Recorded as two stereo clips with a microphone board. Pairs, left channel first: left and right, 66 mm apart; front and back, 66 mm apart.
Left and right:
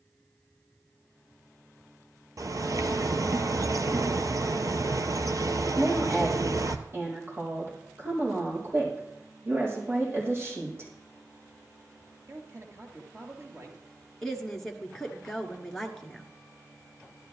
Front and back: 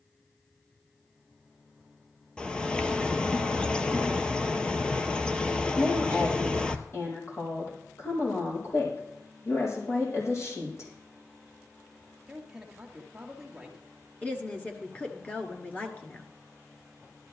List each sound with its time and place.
2.4 s a bird: 75° right, 0.6 m
5.8 s a woman speaking: 40° right, 4 m
12.3 s a man speaking: 95° right, 2 m
14.2 s a woman speaking: 15° left, 1.1 m